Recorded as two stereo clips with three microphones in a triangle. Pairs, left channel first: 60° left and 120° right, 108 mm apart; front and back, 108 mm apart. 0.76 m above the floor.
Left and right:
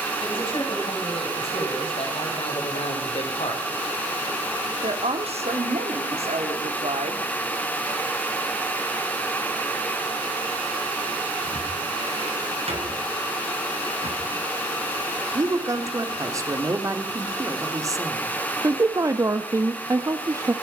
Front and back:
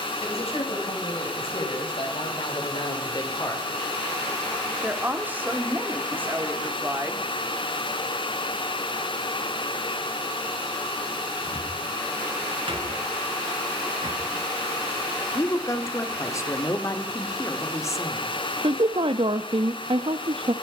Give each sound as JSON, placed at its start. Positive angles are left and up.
{"t": 0.2, "sound": "a man speaking", "azimuth_deg": 25, "distance_m": 6.5}
{"t": 4.8, "sound": "a woman speaking", "azimuth_deg": -105, "distance_m": 1.7}
{"t": 11.4, "sound": "a cupboard door", "azimuth_deg": -140, "distance_m": 4.0}
{"t": 15.3, "sound": "a woman speaking", "azimuth_deg": -60, "distance_m": 1.6}
{"t": 18.6, "sound": "a woman speaking", "azimuth_deg": -175, "distance_m": 0.7}